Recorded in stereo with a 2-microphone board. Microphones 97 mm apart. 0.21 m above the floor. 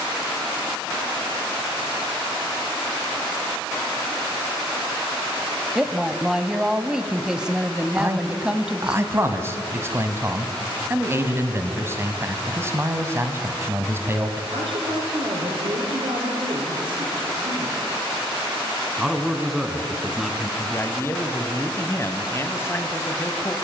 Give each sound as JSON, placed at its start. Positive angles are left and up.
{"t": 5.8, "sound": "a woman speaking", "side_deg": -10, "distance_m": 1.1}
{"t": 8.0, "sound": "a man speaking", "side_deg": -25, "distance_m": 1.6}
{"t": 14.5, "sound": "a woman speaking", "side_deg": -70, "distance_m": 7.0}
{"t": 19.0, "sound": "a man speaking", "side_deg": -5, "distance_m": 2.0}
{"t": 20.6, "sound": "a man speaking", "side_deg": 25, "distance_m": 1.2}